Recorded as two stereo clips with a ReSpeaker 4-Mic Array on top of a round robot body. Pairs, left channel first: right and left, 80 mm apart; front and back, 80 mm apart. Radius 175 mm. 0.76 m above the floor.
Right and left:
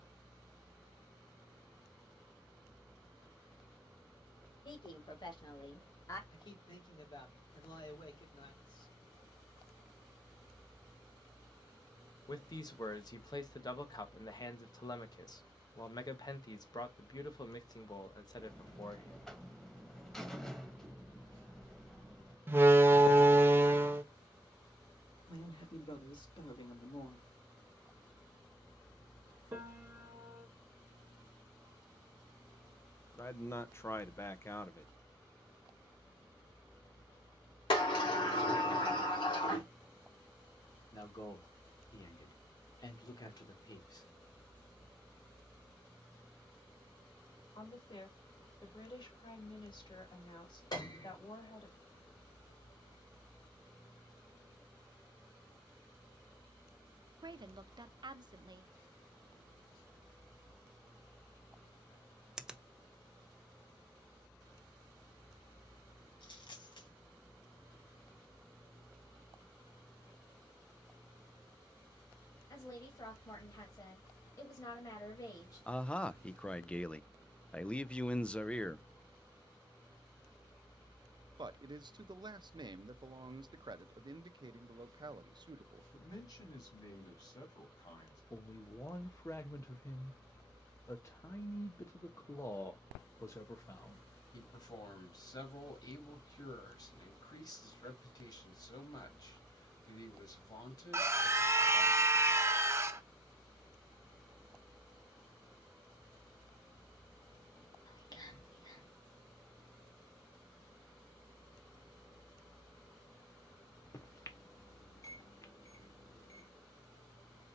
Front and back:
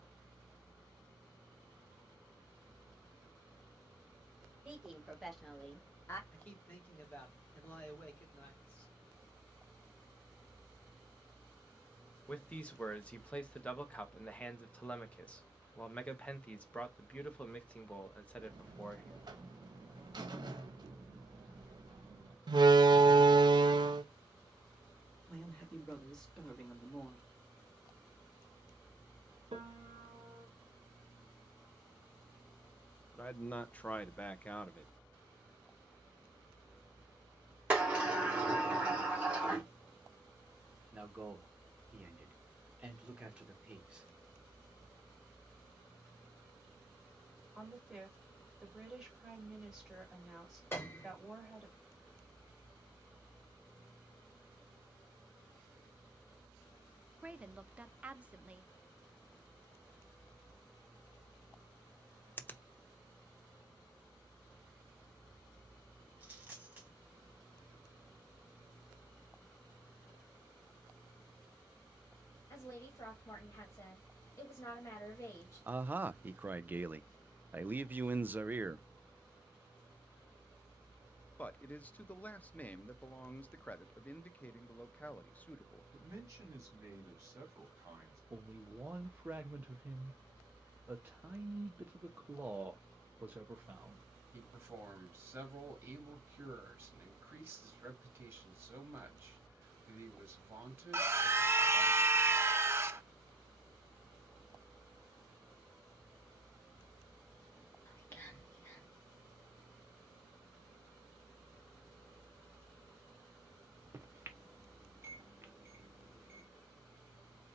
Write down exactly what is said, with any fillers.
Speaking professionally, I... I keep thinking about it and lie awake at nights. With these words he placed the double cup in the hands of Telemachus, while Megapenthes brought the beautiful mixing bowl and set it before him. My unhappy brother is starving on the moor. But I did not try to back out of it. Now go, he ended, and look after the pigs. On the fifth, the British Prime Minister announced that war had... Raven looked up absently. As Lady Throckmorton had said, it was not a matter of age. Aha, he cried gaily. I leave you in Zaire. But it is to the last name that belongs the credit of indicating the locality suitable. The mention is made of several kinds. Only one fragment of him, a tiny bit of a claw, was ever found. He performed several able cures and increased his reputation so much that he was vaunted as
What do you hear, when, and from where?
4.7 s a woman speaking: 105° right, 2 m; by 6.2 s 45° right, 1.3 m
6.3 s a man speaking: 70° right, 2 m
12.3 s a man speaking: 70° right, 1.1 m
18.4 s a buzzer: 175° right, 1.2 m
22.5 s a door slam: 155° left, 0.6 m
25.3 s a man speaking: 80° right, 1.9 m
29.5 s a piano: 150° left, 0.7 m
33.1 s a man speaking: 60° right, 0.7 m
37.7 s a sliding door: 105° right, 1.4 m
40.9 s a man speaking: 105° right, 1.8 m
47.5 s a woman speaking: 95° right, 3 m
50.7 s a piano: 60° right, 1.5 m
57.2 s a woman speaking: 105° left, 0.7 m
62.4 s a finger snap: 20° left, 0.8 m
66.2 s a dropped coin: 110° right, 2 m
72.5 s a woman speaking: 50° right, 1.7 m
75.7 s a man speaking: 150° right, 0.6 m
81.4 s a man speaking: 70° left, 0.7 m
85.9 s a man speaking: 120° right, 1.7 m
88.3 s a man speaking: 125° right, 0.9 m
94.3 s a man speaking: 115° right, 1.9 m
100.9 s a scream: 135° left, 0.7 m
107.8 s whispering: 60° right, 2.5 m
113.9 s a microwave: 130° right, 1.0 m